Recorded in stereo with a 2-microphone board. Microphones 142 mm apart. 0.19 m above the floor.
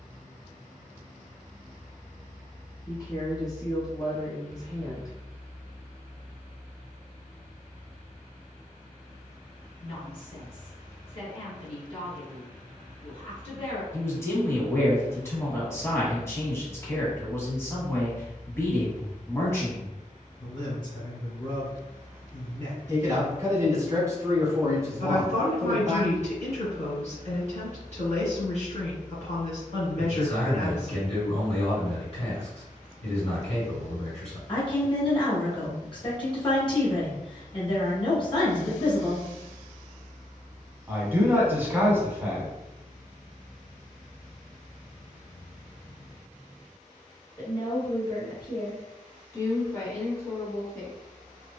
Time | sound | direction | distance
2.9 | a woman speaking | 25° left (ahead or behind) | 1.3 m
9.8 | a woman speaking | 40° left (ahead or behind) | 1.8 m
13.9 | a man speaking | 20° left (ahead or behind) | 1.1 m
20.4 | a man speaking | 35° left (ahead or behind) | 1.9 m
22.9 | a man speaking | 20° right (ahead or behind) | 1.1 m
25.0 | a woman speaking | 45° left (ahead or behind) | 1.9 m
30.0 | a man speaking | 35° left (ahead or behind) | 2.0 m
34.5 | a woman speaking | 40° left (ahead or behind) | 1.5 m
40.9 | a man speaking | 15° right (ahead or behind) | 1.1 m
47.4 | a woman speaking | 30° left (ahead or behind) | 1.4 m
49.3 | a woman speaking | 20° left (ahead or behind) | 1.0 m